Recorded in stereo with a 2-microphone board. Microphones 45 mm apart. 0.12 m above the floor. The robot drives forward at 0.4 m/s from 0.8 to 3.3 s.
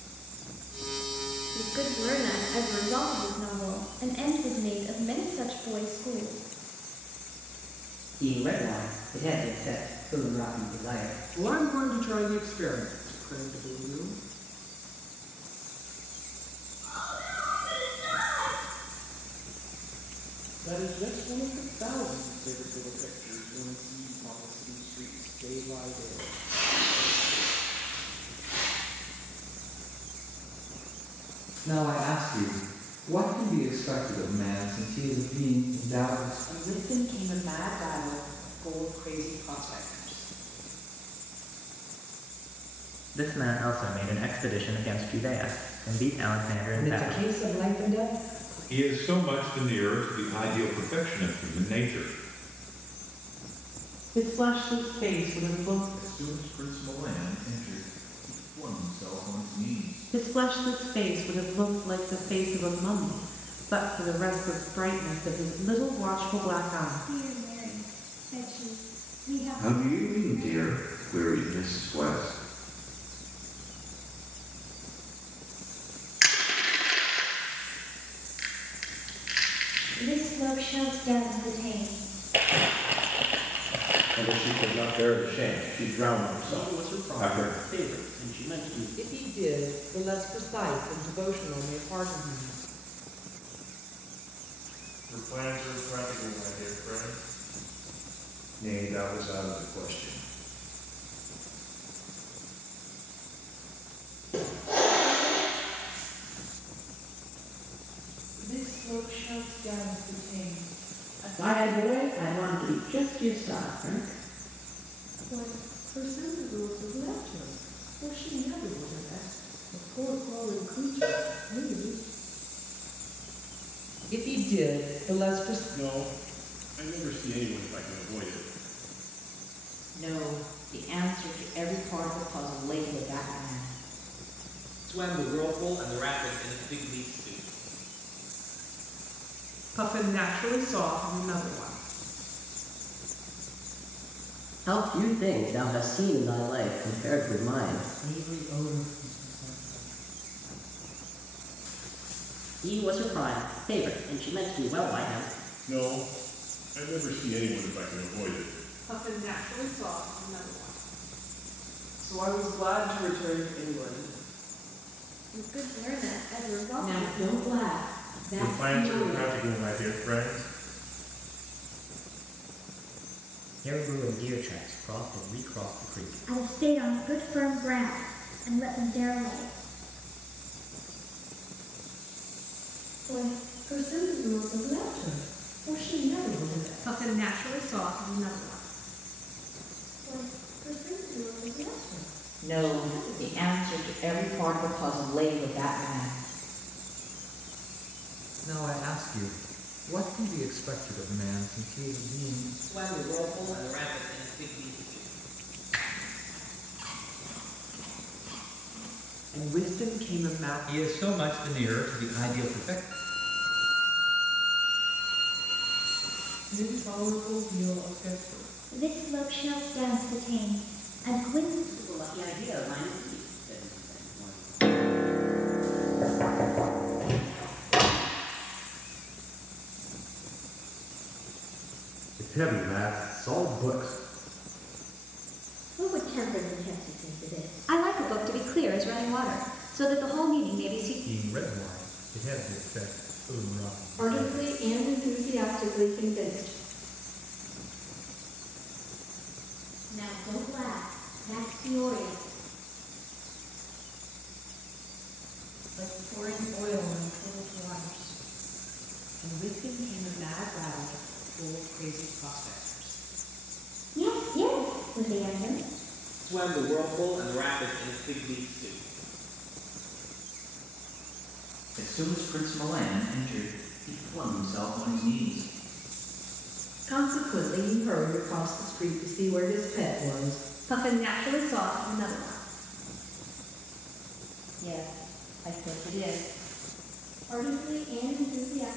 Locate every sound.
1.6 s a woman speaking: 20° right (ahead or behind), 1.1 m; by 6.4 s 15° right (ahead or behind), 1.4 m
8.2 s a man speaking: 55° left (ahead or behind), 3 m
11.3 s a woman speaking: 20° left (ahead or behind), 1.3 m
16.8 s a woman speaking: 40° left (ahead or behind), 2.0 m
20.6 s a woman speaking: 65° left (ahead or behind), 3.5 m
26.0 s tearing paper: 65° left (ahead or behind), 3.5 m
31.6 s a man speaking: 35° left (ahead or behind), 2.5 m
36.5 s a woman speaking: 50° left (ahead or behind), 2.5 m
43.1 s a man speaking: 20° left (ahead or behind), 1.1 m
46.7 s a woman speaking: 5° right (ahead or behind), 1.5 m
48.7 s a man speaking: 25° left (ahead or behind), 1.9 m
54.1 s a woman speaking: 55° left (ahead or behind), 3.5 m
56.0 s a man speaking: 50° left (ahead or behind), 1.5 m
60.1 s a woman speaking: 30° left (ahead or behind), 1.3 m
67.1 s a woman speaking: 25° right (ahead or behind), 2 m
69.6 s a man speaking: 35° left (ahead or behind), 2 m
76.2 s crushing: 5° right (ahead or behind), 1.0 m
80.0 s a woman speaking: 10° left (ahead or behind), 2 m
82.3 s crumpling: 50° right (ahead or behind), 0.8 m
84.2 s a man speaking: 45° left (ahead or behind), 2.5 m
86.5 s a woman speaking: 35° left (ahead or behind), 2.0 m
89.0 s a woman speaking: 5° right (ahead or behind), 1.7 m
95.1 s a man speaking: 50° left (ahead or behind), 3.5 m
98.6 s a man speaking: 50° left (ahead or behind), 2.5 m
104.3 s a hiss: 50° left (ahead or behind), 3 m
108.4 s a woman speaking: 40° left (ahead or behind), 3 m
111.4 s a woman speaking: centre (ahead or behind), 3 m
115.3 s a woman speaking: 45° left (ahead or behind), 2 m
121.0 s a cowbell: 35° left (ahead or behind), 2.5 m
124.1 s a woman speaking: 5° left (ahead or behind), 1.9 m
125.7 s a man speaking: 35° left (ahead or behind), 1.9 m
129.9 s a woman speaking: 30° left (ahead or behind), 2.0 m
134.9 s a man speaking: 20° left (ahead or behind), 2.0 m
139.8 s a woman speaking: 20° right (ahead or behind), 1.1 m
144.7 s a man speaking: 30° left (ahead or behind), 1.2 m
147.8 s a man speaking: 15° left (ahead or behind), 3 m
152.6 s a woman speaking: 15° left (ahead or behind), 1.1 m
155.7 s a man speaking: 50° left (ahead or behind), 1.9 m
158.9 s a woman speaking: 60° left (ahead or behind), 2.5 m
162.0 s a woman speaking: 45° left (ahead or behind), 3 m
165.3 s a woman speaking: 5° right (ahead or behind), 2.5 m
166.8 s a woman speaking: 25° left (ahead or behind), 2.0 m
168.4 s a man speaking: 25° left (ahead or behind), 1.4 m
173.6 s a man speaking: 20° right (ahead or behind), 1.0 m
176.3 s a woman speaking: 25° right (ahead or behind), 1.8 m
183.1 s a woman speaking: 15° left (ahead or behind), 2.5 m
186.8 s a woman speaking: 15° right (ahead or behind), 1.4 m
190.1 s a woman speaking: 10° left (ahead or behind), 2 m
192.4 s a woman speaking: 45° left (ahead or behind), 2.5 m
198.4 s a man speaking: 5° right (ahead or behind), 1.1 m
202.6 s a man speaking: 50° left (ahead or behind), 2.5 m
205.7 s a squeak: 15° right (ahead or behind), 1.1 m
209.3 s a woman speaking: 5° left (ahead or behind), 1.1 m
210.7 s a man speaking: 10° right (ahead or behind), 1.4 m
212.9 s a violin: 20° left (ahead or behind), 0.5 m
216.5 s a woman speaking: 5° right (ahead or behind), 2 m
218.7 s a woman speaking: 30° left (ahead or behind), 1.6 m
221.7 s a man speaking: 45° left (ahead or behind), 3.5 m
224.6 s a piano: 35° left (ahead or behind), 0.5 m
226.0 s knocking: 10° left (ahead or behind), 1.8 m
232.2 s a man speaking: 5° left (ahead or behind), 1.3 m
235.8 s a woman speaking: 40° left (ahead or behind), 2.5 m
237.7 s a woman speaking: 5° left (ahead or behind), 1.1 m
241.1 s a man speaking: 10° right (ahead or behind), 1.1 m
244.0 s a woman speaking: 20° left (ahead or behind), 2.5 m
249.9 s a woman speaking: 40° left (ahead or behind), 2 m
255.8 s a woman speaking: 5° right (ahead or behind), 1.7 m
259.2 s a woman speaking: centre (ahead or behind), 2.5 m
263.9 s a woman speaking: 25° left (ahead or behind), 3.5 m
266.2 s a man speaking: 60° left (ahead or behind), 3.5 m
271.8 s a man speaking: 60° left (ahead or behind), 3 m
276.9 s a woman speaking: 25° left (ahead or behind), 2.5 m
280.7 s a woman speaking: 35° left (ahead or behind), 1.9 m
284.6 s a woman speaking: 70° left (ahead or behind), 3.5 m
287.3 s a woman speaking: 10° left (ahead or behind), 3 m